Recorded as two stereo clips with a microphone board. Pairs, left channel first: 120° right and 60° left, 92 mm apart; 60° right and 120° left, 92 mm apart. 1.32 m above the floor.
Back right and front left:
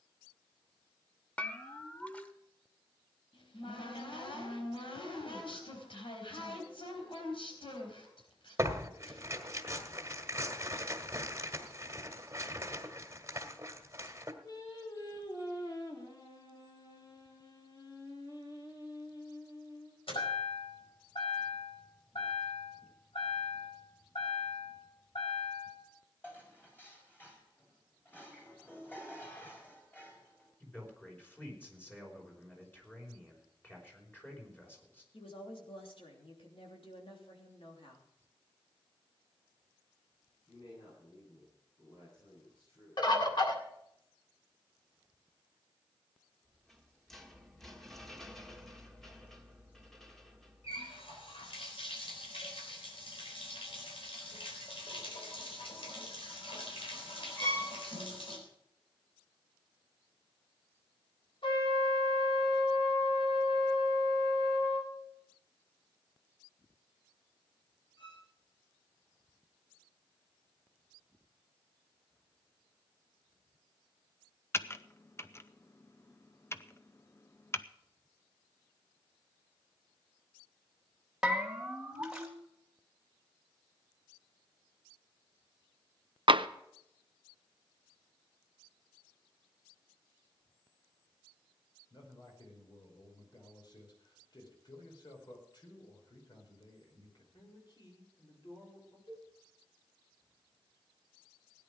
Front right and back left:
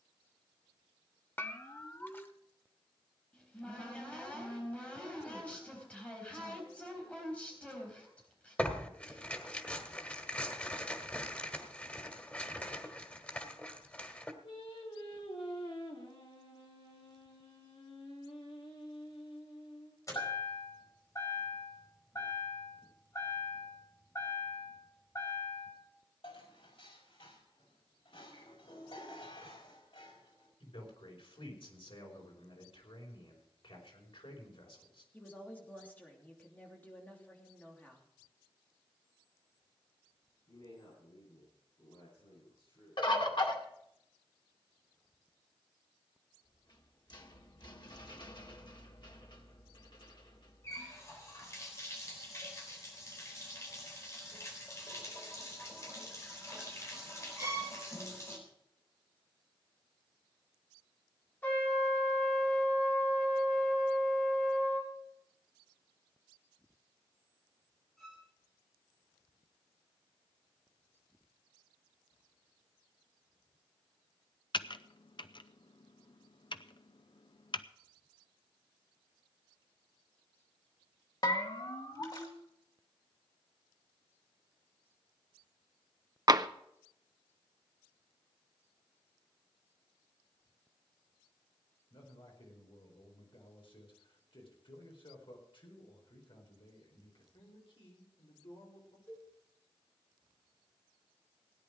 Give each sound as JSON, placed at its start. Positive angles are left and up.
{"t": 1.4, "sound": "a bell", "azimuth_deg": -70, "distance_m": 1.0}
{"t": 3.3, "sound": "a cupboard door", "azimuth_deg": -135, "distance_m": 4.0}
{"t": 8.6, "sound": "tearing paper", "azimuth_deg": 10, "distance_m": 1.6}
{"t": 14.4, "sound": "singing", "azimuth_deg": -80, "distance_m": 3.0}
{"t": 20.1, "sound": "a chime", "azimuth_deg": -115, "distance_m": 5.0}
{"t": 26.2, "sound": "dishes clattering", "azimuth_deg": -50, "distance_m": 4.5}
{"t": 30.6, "sound": "a man speaking", "azimuth_deg": -50, "distance_m": 5.0}
{"t": 35.1, "sound": "a woman speaking", "azimuth_deg": -130, "distance_m": 3.0}
{"t": 40.5, "sound": "a man speaking", "azimuth_deg": -90, "distance_m": 9.0}
{"t": 43.0, "sound": "a bird", "azimuth_deg": -85, "distance_m": 2.0}
{"t": 46.4, "sound": "a rattle", "azimuth_deg": -35, "distance_m": 1.6}
{"t": 50.6, "sound": "a running tap", "azimuth_deg": -115, "distance_m": 4.0}
{"t": 57.4, "sound": "a violin", "azimuth_deg": 175, "distance_m": 2.5}
{"t": 61.4, "sound": "a trumpet", "azimuth_deg": -130, "distance_m": 3.5}
{"t": 68.0, "sound": "a violin", "azimuth_deg": -145, "distance_m": 4.5}
{"t": 74.5, "sound": "typing on a keyboard", "azimuth_deg": -65, "distance_m": 0.6}
{"t": 81.2, "sound": "a bell", "azimuth_deg": -20, "distance_m": 2.0}
{"t": 86.3, "sound": "tapping", "azimuth_deg": 75, "distance_m": 0.6}
{"t": 91.9, "sound": "a man speaking", "azimuth_deg": -80, "distance_m": 4.5}
{"t": 97.3, "sound": "a man speaking", "azimuth_deg": -80, "distance_m": 5.0}
{"t": 99.1, "sound": "a cowbell", "azimuth_deg": -120, "distance_m": 5.0}